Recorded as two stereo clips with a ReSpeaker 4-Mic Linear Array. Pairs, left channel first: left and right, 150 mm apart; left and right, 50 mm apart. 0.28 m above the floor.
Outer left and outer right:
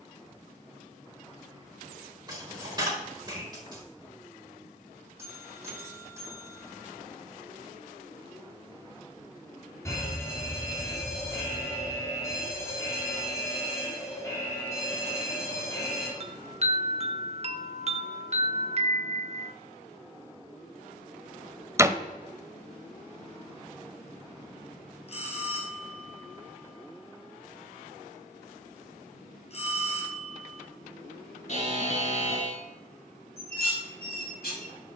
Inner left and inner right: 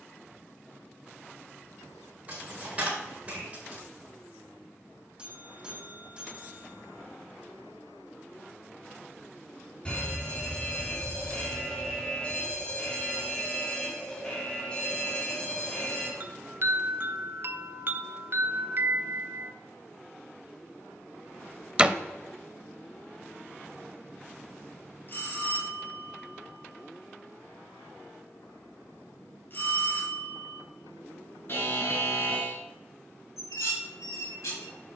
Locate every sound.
2.3 s a dropped coin: 25° right (ahead or behind), 4.5 m
5.2 s a buzzer: 20° right (ahead or behind), 4 m
9.8 s an alarm: 20° left (ahead or behind), 3 m
16.2 s a chime: 45° right (ahead or behind), 0.5 m
21.8 s a door slam: 20° right (ahead or behind), 0.6 m
25.1 s a bell: 45° left (ahead or behind), 1.9 m
31.5 s a buzzer: 50° left (ahead or behind), 1.7 m
33.4 s dishes clattering: 80° left, 3.5 m